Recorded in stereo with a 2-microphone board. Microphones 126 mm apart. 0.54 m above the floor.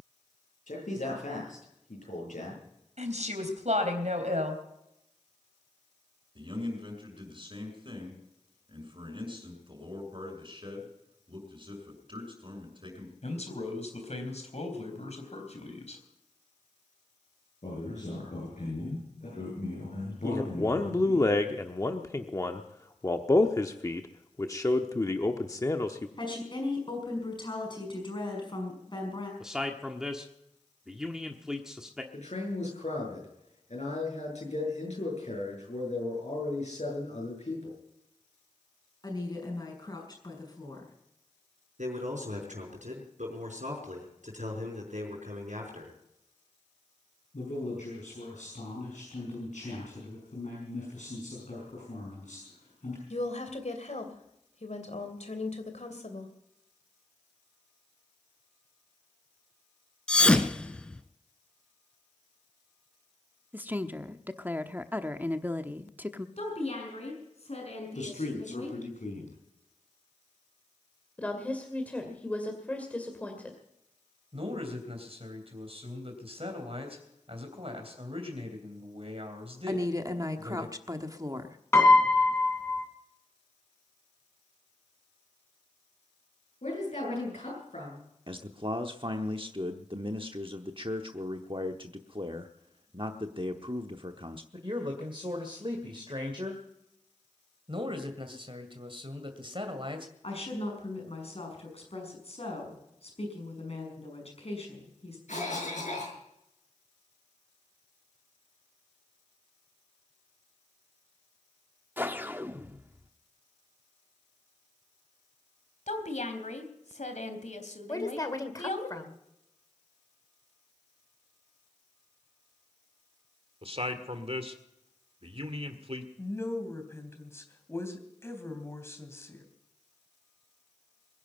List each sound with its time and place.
0.7 s a man speaking: 80° left, 9 m
3.0 s a woman speaking: 65° right (ahead or behind), 3.5 m
6.3 s a man speaking: 40° right (ahead or behind), 7 m
13.2 s a man speaking: 60° left (ahead or behind), 4 m
17.6 s a man speaking: 75° left (ahead or behind), 8 m
20.2 s a man speaking: 25° left (ahead or behind), 1.0 m
26.2 s a woman speaking: 40° left (ahead or behind), 6 m
29.4 s a man speaking: 5° right (ahead or behind), 1.4 m
32.1 s a man speaking: 65° left (ahead or behind), 8 m
39.0 s a woman speaking: 35° left (ahead or behind), 5.5 m
41.8 s a man speaking: 75° right (ahead or behind), 5 m
47.3 s a man speaking: 80° left, 6 m
53.1 s a woman speaking: 65° left (ahead or behind), 3 m
60.1 s a thud: 10° left (ahead or behind), 1.1 m
63.5 s a woman speaking: 15° right (ahead or behind), 0.9 m
66.4 s a woman speaking: 60° left (ahead or behind), 6 m
68.0 s a man speaking: 75° left (ahead or behind), 5 m
71.2 s a woman speaking: 10° left (ahead or behind), 2.5 m
74.3 s a man speaking: 50° right (ahead or behind), 3.5 m
79.7 s a woman speaking: 30° right (ahead or behind), 1.3 m
81.7 s a piano: 20° left (ahead or behind), 2.5 m
86.6 s a woman speaking: 65° left (ahead or behind), 8 m
88.3 s a man speaking: 45° right (ahead or behind), 0.8 m
94.5 s a man speaking: 45° right (ahead or behind), 2 m
97.7 s a man speaking: 45° right (ahead or behind), 2 m
100.2 s a woman speaking: 55° left (ahead or behind), 6 m
105.3 s a cough: 75° left (ahead or behind), 6.5 m
112.0 s a whoosh: 15° right (ahead or behind), 1.0 m
115.9 s a woman speaking: 75° left (ahead or behind), 2.5 m
117.9 s a woman speaking: 30° left (ahead or behind), 1.8 m
123.6 s a man speaking: 50° right (ahead or behind), 1.9 m
126.2 s a woman speaking: 20° left (ahead or behind), 3 m